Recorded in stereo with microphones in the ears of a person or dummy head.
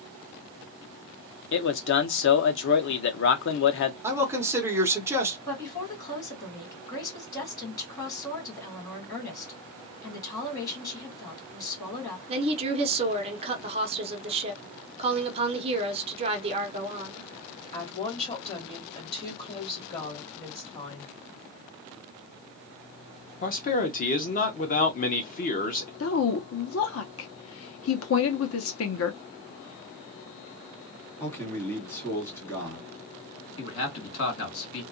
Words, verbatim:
It was done so adroitly that Rocklin would have... I will consider your suggestion. But before the close of the league, Grace was destined to cross swords with Eleanor and Ernest, and the toleration she had felt was swallowed up. Then he drew his sword and cut the hawsers of the ship, calling upon the heroes to drive the Argo on. Add one chopped onion and two cloves of garlic minced fine. Prosperity is not without many fears. No, luck! He pointed with his finger. How can we lead souls to God? He would have to be taught how to speak.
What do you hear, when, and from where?
1.5 s a man speaking: 65° left (ahead or behind), 0.7 m
4.0 s a man speaking: 15° right (ahead or behind), 0.8 m
5.5 s a woman speaking: 20° left (ahead or behind), 2.0 m
12.3 s a woman speaking: 35° right (ahead or behind), 0.7 m
17.7 s a woman speaking: 25° left (ahead or behind), 1.9 m
23.4 s a man speaking: 40° left (ahead or behind), 0.6 m
26.0 s a woman speaking: 75° left (ahead or behind), 0.7 m
31.2 s a man speaking: 15° left (ahead or behind), 1.7 m
33.6 s a man speaking: 65° left (ahead or behind), 2 m